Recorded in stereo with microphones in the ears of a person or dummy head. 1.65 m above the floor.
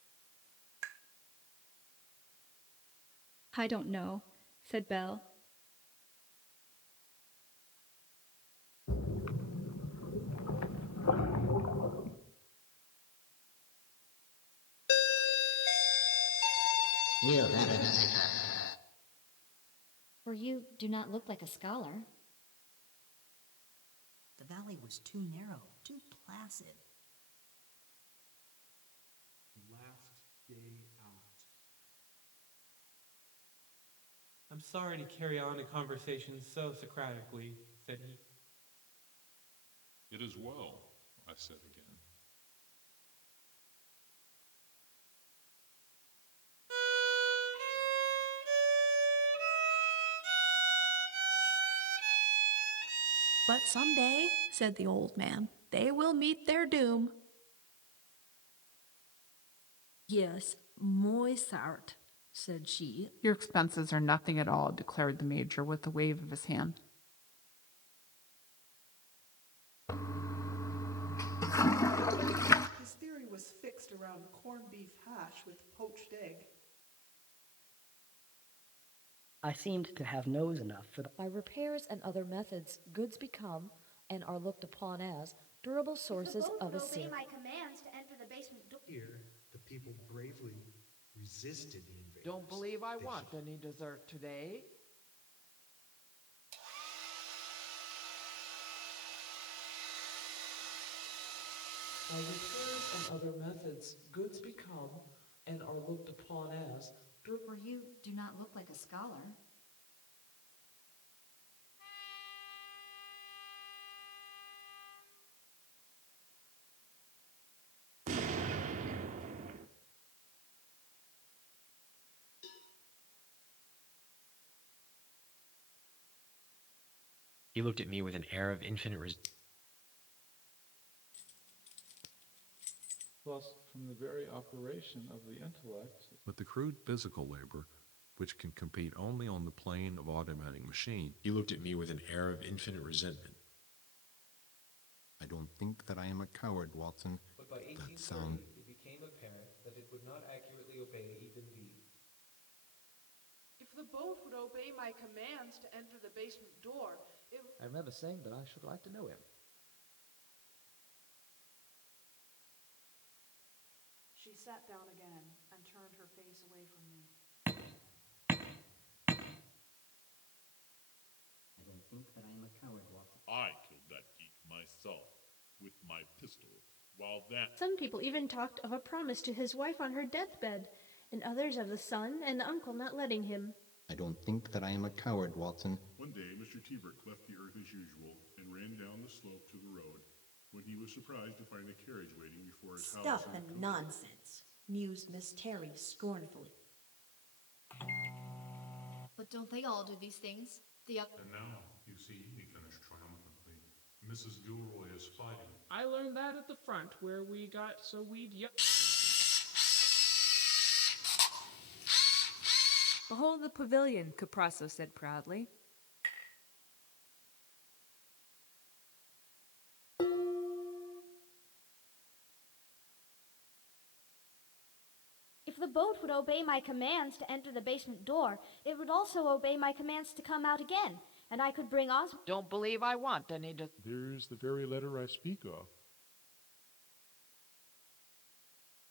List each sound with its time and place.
0.8 s tapping: 60° right (ahead or behind), 0.8 m
3.5 s a woman speaking: 5° right (ahead or behind), 0.8 m
8.9 s a splash: 85° left, 2.5 m
14.9 s a doorbell: 70° left (ahead or behind), 1.2 m
20.3 s a woman speaking: 30° left (ahead or behind), 2.0 m
24.4 s a man speaking: 75° right (ahead or behind), 2 m
29.6 s a man speaking: 60° right (ahead or behind), 4 m
34.5 s a man speaking: 35° right (ahead or behind), 3 m
40.1 s a man speaking: 65° right (ahead or behind), 3 m
46.7 s a violin: 60° right (ahead or behind), 2.5 m
53.5 s a woman speaking: 60° right (ahead or behind), 1.1 m
60.1 s a woman speaking: 60° left (ahead or behind), 1.1 m
63.2 s a woman speaking: 20° left (ahead or behind), 0.7 m
69.9 s a toilet flushing: 15° left (ahead or behind), 1.3 m
72.8 s a woman speaking: 45° right (ahead or behind), 4.5 m
79.4 s a man speaking: 5° right (ahead or behind), 1.1 m
81.2 s a woman speaking: 15° right (ahead or behind), 1.6 m
86.1 s a woman speaking: 55° right (ahead or behind), 4 m
88.9 s a man speaking: 65° left (ahead or behind), 5.5 m
92.2 s a woman speaking: 5° left (ahead or behind), 1.6 m
96.5 s a hair dryer: 80° right, 4 m
102.1 s a woman speaking: 55° left (ahead or behind), 6.5 m
107.5 s a woman speaking: 85° left, 3.5 m
111.8 s a trumpet: 60° left (ahead or behind), 5 m
118.1 s an explosion: 35° right (ahead or behind), 1.6 m
122.4 s a cowbell: 70° left (ahead or behind), 4.5 m
127.5 s a man speaking: 5° right (ahead or behind), 0.8 m
129.2 s a finger snap: 75° left (ahead or behind), 0.8 m
131.1 s keys jangling: 40° left (ahead or behind), 1.7 m
133.2 s a man speaking: 10° right (ahead or behind), 2.5 m
136.3 s a man speaking: 60° right (ahead or behind), 0.6 m
141.2 s a man speaking: 70° left (ahead or behind), 1.5 m
145.2 s a man speaking: 70° left (ahead or behind), 0.8 m
147.4 s a man speaking: 35° left (ahead or behind), 7 m
153.6 s a woman speaking: 75° right (ahead or behind), 4 m
157.6 s a man speaking: 60° right (ahead or behind), 1.0 m
164.2 s a woman speaking: 10° right (ahead or behind), 5 m
167.5 s hammering: 10° right (ahead or behind), 3.5 m
171.6 s a man speaking: 90° left, 3.5 m
173.3 s a man speaking: 55° left (ahead or behind), 1.9 m
177.6 s a woman speaking: 20° left (ahead or behind), 1.5 m
183.9 s a man speaking: 25° left (ahead or behind), 1.7 m
186.0 s a man speaking: 75° left (ahead or behind), 3 m
192.8 s a woman speaking: 35° right (ahead or behind), 3 m
197.7 s a microwave: 15° left (ahead or behind), 0.7 m
199.2 s a woman speaking: 80° left, 2.5 m
201.2 s a man speaking: 65° left (ahead or behind), 6.5 m
205.7 s a woman speaking: 65° right (ahead or behind), 1.5 m
208.6 s a camera shutter: 60° left (ahead or behind), 3 m
213.1 s a woman speaking: 50° left (ahead or behind), 0.7 m
216.0 s tapping: 30° right (ahead or behind), 6.5 m
220.0 s dishes clattering: 25° left (ahead or behind), 2 m
225.5 s a woman speaking: 25° left (ahead or behind), 1.0 m
232.3 s a woman speaking: 5° left (ahead or behind), 0.6 m
233.8 s a man speaking: 20° left (ahead or behind), 1.1 m